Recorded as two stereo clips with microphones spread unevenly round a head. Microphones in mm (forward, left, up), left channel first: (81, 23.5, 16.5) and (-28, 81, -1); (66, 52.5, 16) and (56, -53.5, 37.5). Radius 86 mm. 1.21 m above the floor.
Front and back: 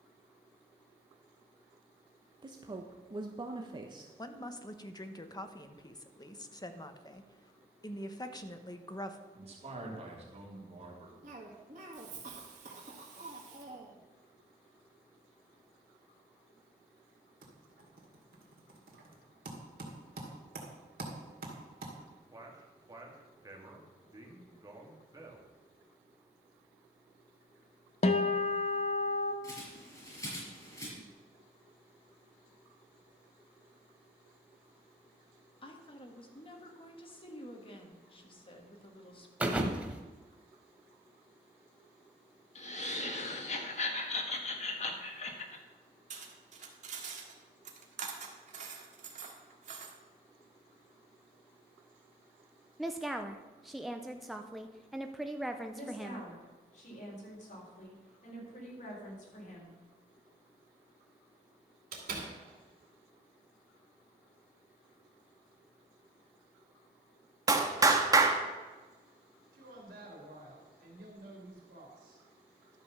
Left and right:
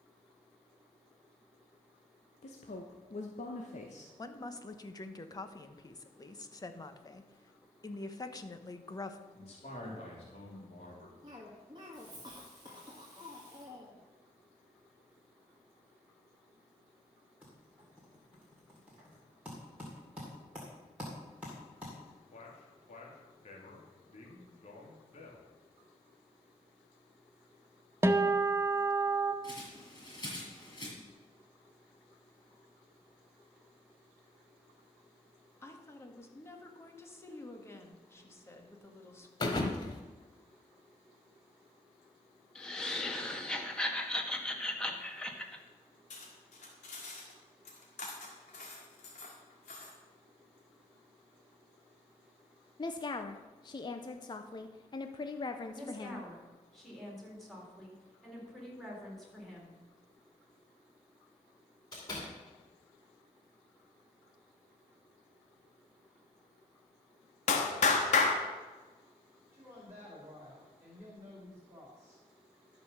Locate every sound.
2.4 s a woman speaking: 100° left, 0.9 m
4.2 s a woman speaking: 35° left, 1.1 m
9.3 s a man speaking: 120° left, 3.5 m
11.2 s a cough: 160° right, 1.7 m
17.4 s typing on a keyboard: 175° right, 1.9 m
22.3 s a man speaking: 90° left, 2.5 m
28.0 s a guitar: 40° right, 0.6 m
29.4 s a bird: 35° left, 6 m
35.6 s a woman speaking: 20° left, 1.7 m
39.4 s a thud: 65° left, 1.1 m
42.5 s laughter: straight ahead, 1.7 m
46.1 s cutlery clinking: 130° left, 1.6 m
52.8 s a woman speaking: 70° left, 0.6 m
55.7 s a woman speaking: 5° right, 4 m
61.9 s a door slam: 155° left, 2.5 m
67.5 s a clap: 90° left, 1.4 m
69.5 s a woman speaking: 170° right, 2.5 m